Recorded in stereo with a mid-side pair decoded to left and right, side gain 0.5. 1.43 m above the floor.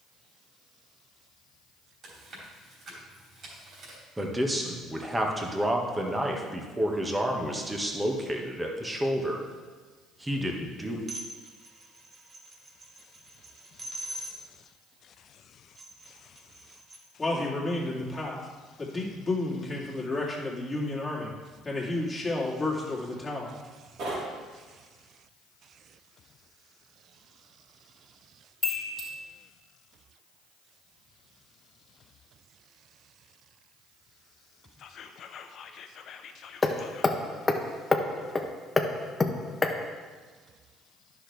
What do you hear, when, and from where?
2.0 s chewing: 55° right, 3.5 m
4.2 s a man speaking: 15° right, 1.5 m
11.1 s dishes clattering: 35° right, 1.4 m
17.2 s a man speaking: 20° left, 2.5 m
24.0 s knocking: 70° right, 3 m
28.6 s a chime: 15° left, 2 m
34.8 s whispering: 60° left, 0.8 m
36.6 s hammering: 20° left, 1.0 m